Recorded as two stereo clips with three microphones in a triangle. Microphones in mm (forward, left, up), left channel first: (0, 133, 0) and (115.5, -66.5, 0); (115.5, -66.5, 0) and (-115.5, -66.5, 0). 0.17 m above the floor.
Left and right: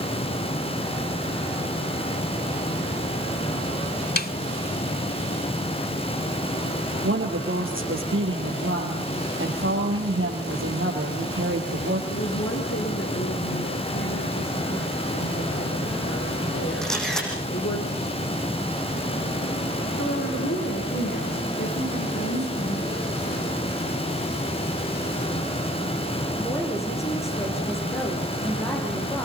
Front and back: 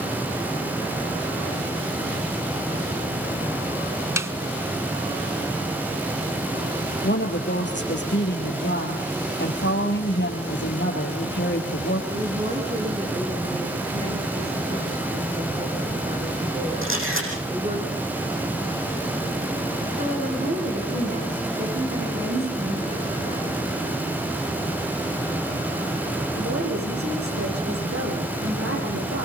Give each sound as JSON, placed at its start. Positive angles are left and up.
{"t": 4.2, "sound": "a snare drum", "azimuth_deg": 110, "distance_m": 0.6}
{"t": 7.0, "sound": "a woman speaking", "azimuth_deg": -35, "distance_m": 4.0}
{"t": 12.1, "sound": "a woman speaking", "azimuth_deg": 125, "distance_m": 3.5}
{"t": 16.8, "sound": "a camera shutter", "azimuth_deg": -155, "distance_m": 7.0}
{"t": 20.0, "sound": "a woman speaking", "azimuth_deg": 135, "distance_m": 9.5}
{"t": 26.3, "sound": "a woman speaking", "azimuth_deg": -165, "distance_m": 8.5}